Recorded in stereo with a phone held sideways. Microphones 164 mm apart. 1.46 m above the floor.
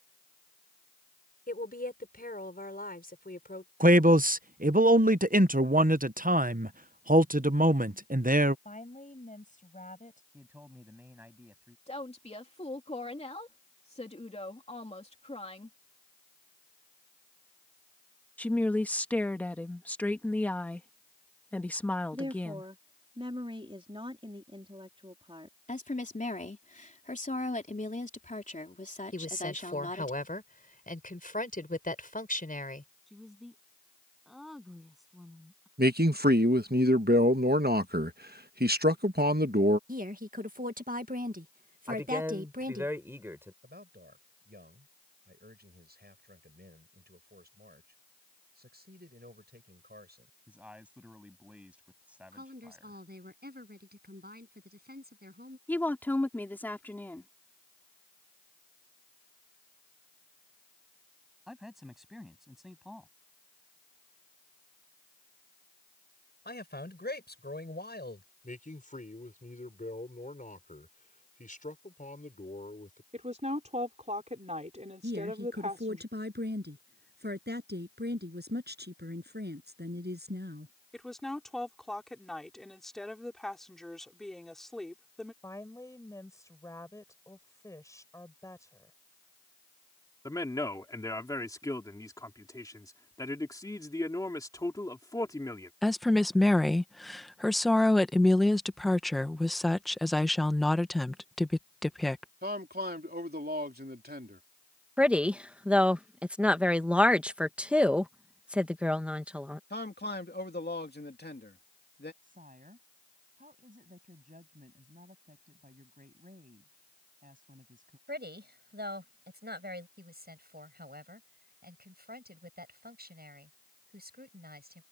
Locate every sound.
1.5 s a woman speaking: 65° left (ahead or behind)
3.8 s a man speaking: 55° right (ahead or behind)
8.7 s a woman speaking: 50° left (ahead or behind)
10.3 s a man speaking: 10° right (ahead or behind)
11.9 s a woman speaking: 40° left (ahead or behind)
18.4 s a woman speaking: 10° left (ahead or behind)
22.1 s a woman speaking: 30° right (ahead or behind)
25.7 s a woman speaking: 50° left (ahead or behind)
29.1 s a woman speaking: 55° left (ahead or behind)
33.1 s a woman speaking: centre (ahead or behind)
35.8 s a man speaking: 75° right (ahead or behind)
39.9 s a woman speaking: 60° right (ahead or behind)
41.9 s a man speaking: 15° right (ahead or behind)
43.6 s a man speaking: 80° right
50.5 s a man speaking: 10° right (ahead or behind)
52.3 s a woman speaking: 75° right (ahead or behind)
55.7 s a woman speaking: 10° left (ahead or behind)
61.5 s a man speaking: centre (ahead or behind)
66.5 s a man speaking: 85° left
68.4 s a man speaking: 55° left (ahead or behind)
73.1 s a woman speaking: 45° right (ahead or behind)
75.0 s a woman speaking: 85° right
80.9 s a woman speaking: centre (ahead or behind)
85.4 s a woman speaking: 20° left (ahead or behind)
90.2 s a man speaking: 20° left (ahead or behind)
95.8 s a woman speaking: centre (ahead or behind)
102.4 s a man speaking: 75° right (ahead or behind)
105.0 s a woman speaking: 5° right (ahead or behind)
109.7 s a man speaking: 85° left
112.2 s a woman speaking: 55° right (ahead or behind)
118.1 s a woman speaking: 85° right
120.0 s a woman speaking: 70° right (ahead or behind)